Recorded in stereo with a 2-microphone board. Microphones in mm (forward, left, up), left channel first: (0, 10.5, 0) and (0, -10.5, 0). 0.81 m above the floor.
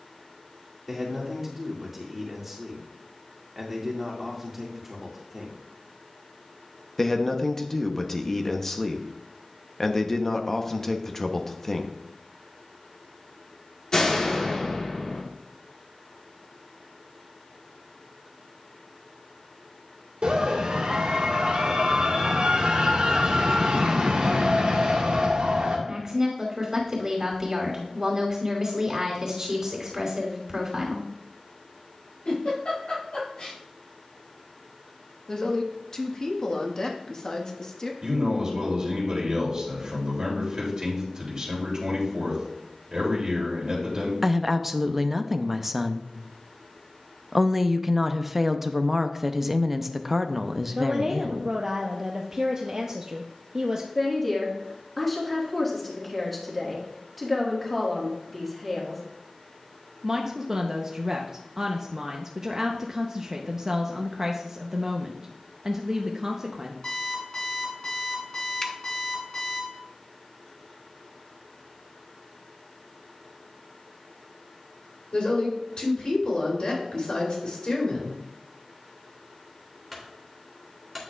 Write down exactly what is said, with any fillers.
They had nothing to do but to eat and sleep, and they did not often take the trouble to think. They had nothing to do but to eat and sleep, and they did not often take the trouble to think. Maxineff looked reflectively about the yard, while Noakes nervously eyed his chief's expressive profile. There's only two people on deck besides the steer. You know as well as anybody else that from November fifteenth to December twenty-fourth, every year an epidemic... I have absolutely nothing, my son. Only you cannot have failed to remark that His Eminence the Cardinal is Though very ill. Of Rhode Island and of Puritan ancestry, he was... Fanny dear, I shall have horses to the carriage today, to go and call on these Hales. Mike's was one of those direct, honest minds which are apt to concentrate themselves on the crisis of the moment, and to leave the consequence. There's only two people on deck besides the steersman.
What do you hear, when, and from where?
0.9 s a man speaking: 15° right (ahead or behind), 1.8 m
7.0 s a man speaking: 20° left (ahead or behind), 0.7 m
13.9 s a door slam: 35° left (ahead or behind), 1.1 m
20.2 s a scream: 65° right (ahead or behind), 1.7 m
25.9 s a woman speaking: 30° right (ahead or behind), 2.5 m
32.2 s a giggle: 55° left (ahead or behind), 4 m
35.3 s a woman speaking: 30° left (ahead or behind), 1.2 m
38.0 s a man speaking: 30° right (ahead or behind), 2.5 m
44.2 s a woman speaking: 10° right (ahead or behind), 0.5 m
50.8 s a woman speaking: 30° right (ahead or behind), 0.6 m
54.0 s a woman speaking: 5° left (ahead or behind), 1.4 m
60.0 s a woman speaking: 25° right (ahead or behind), 0.7 m
66.8 s an alarm clock: 45° left (ahead or behind), 3 m
68.6 s a finger snap: 40° left (ahead or behind), 0.7 m
75.1 s a woman speaking: 50° left (ahead or behind), 2.5 m
79.9 s a clunk: centre (ahead or behind), 2.5 m